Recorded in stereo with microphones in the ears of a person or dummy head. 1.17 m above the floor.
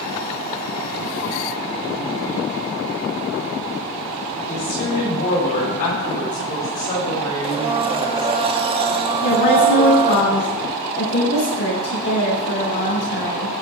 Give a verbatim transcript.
The Syrian warlord afterwards was suddenly There was no applause. I think was heard together for a long time.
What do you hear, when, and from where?
4.5 s a woman speaking: 60° left (ahead or behind), 6 m; by 8.4 s 45° left (ahead or behind), 7 m
7.4 s a blender: 25° right (ahead or behind), 1.4 m
9.2 s a woman speaking: 60° left (ahead or behind), 7.5 m